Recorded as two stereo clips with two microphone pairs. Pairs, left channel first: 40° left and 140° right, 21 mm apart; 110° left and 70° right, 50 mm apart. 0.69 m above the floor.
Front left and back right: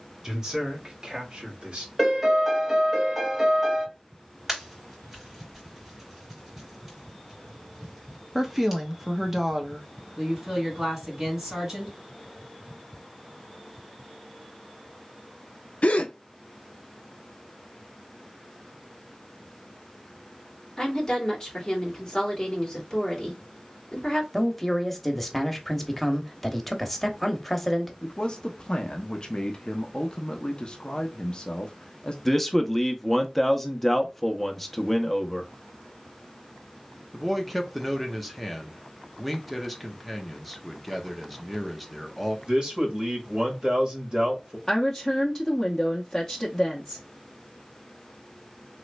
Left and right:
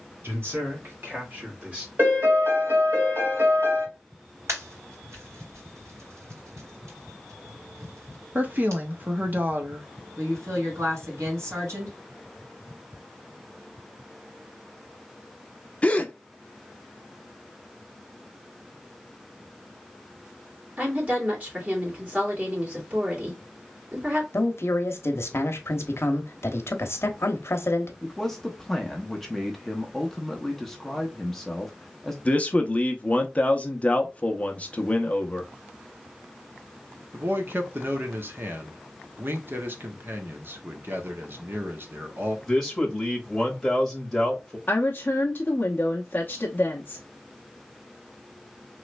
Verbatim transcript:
Genseric captured this. Her feeling for her daughter. Will you fill your glass again, Sergeant? Time had done much for him in consolidating his authority. And perhaps so furious did the Spanish prince become that he took a step unprecedented. It was the plan which made him ultimately describe himself as... This would leave one thousand doubtful ones to win over. The boy kept the note in his hand, winked at his companions who had gathered as near as their all... This would leave one thousand doubtful... I returned to the window and fetched it thence.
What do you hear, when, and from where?
0.2 s a man speaking: 70° right, 1.8 m; by 1.9 s 120° right, 1.6 m
2.0 s a piano: 55° right, 1.4 m
4.5 s a pop: 65° right, 2.5 m
8.3 s a woman speaking: 70° right, 0.8 m
10.2 s a woman speaking: 70° right, 2.5 m
15.8 s a gasp: 50° left, 0.5 m
20.8 s a woman speaking: 15° right, 1.8 m
24.3 s a man speaking: 120° left, 0.9 m
28.0 s a man speaking: 30° left, 0.7 m
32.2 s a man speaking: 100° left, 0.6 m
37.1 s a man speaking: 45° right, 0.8 m
42.5 s a man speaking: 160° right, 1.2 m
44.7 s a woman speaking: 95° left, 0.6 m